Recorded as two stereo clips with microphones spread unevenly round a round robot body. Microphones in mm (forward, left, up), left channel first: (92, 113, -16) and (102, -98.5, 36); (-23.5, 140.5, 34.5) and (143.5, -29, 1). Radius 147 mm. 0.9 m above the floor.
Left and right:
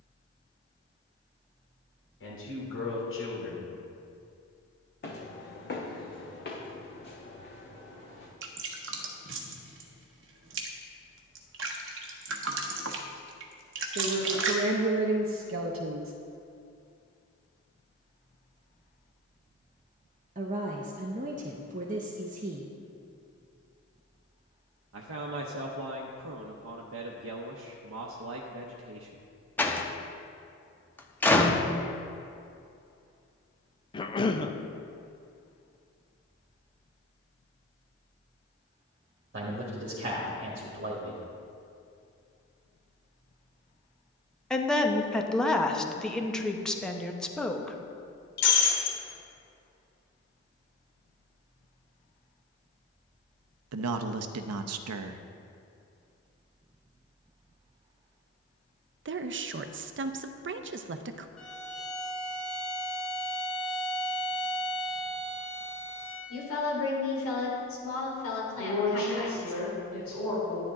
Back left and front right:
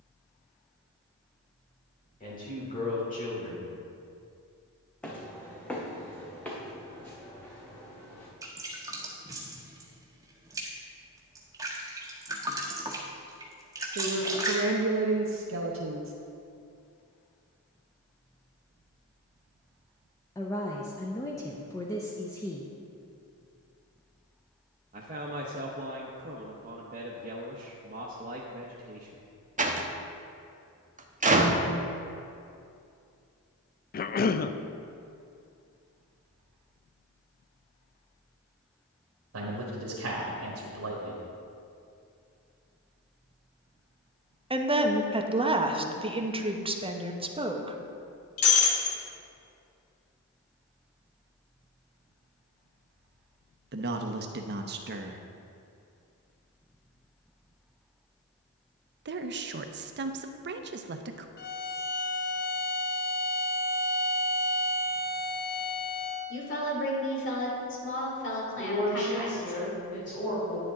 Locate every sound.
2.2 s a man speaking: 80° left, 3.5 m
5.0 s footsteps: 50° left, 2.5 m; by 8.3 s 55° left, 4.5 m
8.4 s dripping: 125° right, 0.5 m
13.9 s a woman speaking: 60° right, 0.8 m
20.4 s a woman speaking: 145° right, 0.6 m
24.9 s a man speaking: 90° right, 0.8 m
29.6 s a door slam: 10° left, 1.1 m
33.9 s a cough: 100° left, 0.5 m
39.3 s a man speaking: 55° right, 1.6 m
44.5 s a woman speaking: 15° left, 1.1 m
48.4 s breaking glass: 115° left, 1.3 m
53.7 s a man speaking: 90° right, 0.6 m
59.0 s a woman speaking: 60° right, 0.6 m
61.4 s a violin: 150° left, 0.6 m
66.3 s a woman speaking: 95° left, 3 m
68.6 s a woman speaking: 90° left, 4 m